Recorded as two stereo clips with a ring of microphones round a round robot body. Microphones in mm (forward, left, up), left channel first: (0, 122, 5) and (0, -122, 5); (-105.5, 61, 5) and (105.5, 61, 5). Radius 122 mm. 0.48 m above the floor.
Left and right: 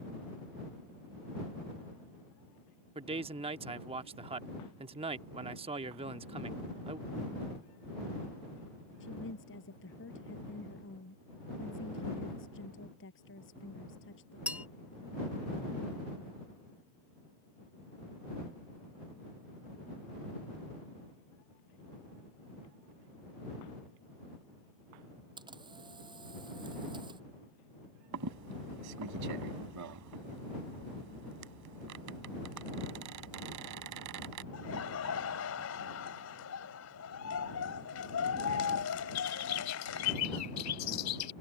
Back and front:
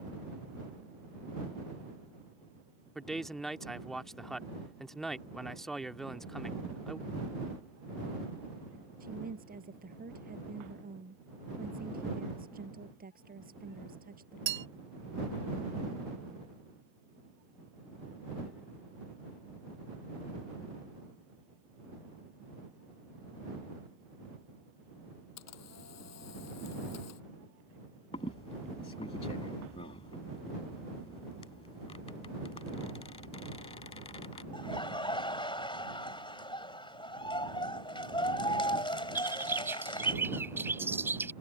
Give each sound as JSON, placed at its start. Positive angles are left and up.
{"t": 3.0, "sound": "a man speaking", "azimuth_deg": -95}
{"t": 9.0, "sound": "a woman speaking", "azimuth_deg": 45}
{"t": 14.5, "sound": "a bell", "azimuth_deg": -5}
{"t": 25.4, "sound": "a camera shutter", "azimuth_deg": -165}
{"t": 28.1, "sound": "a squeak", "azimuth_deg": -110}
{"t": 34.5, "sound": "laughter", "azimuth_deg": 115}
{"t": 39.1, "sound": "a bird", "azimuth_deg": 80}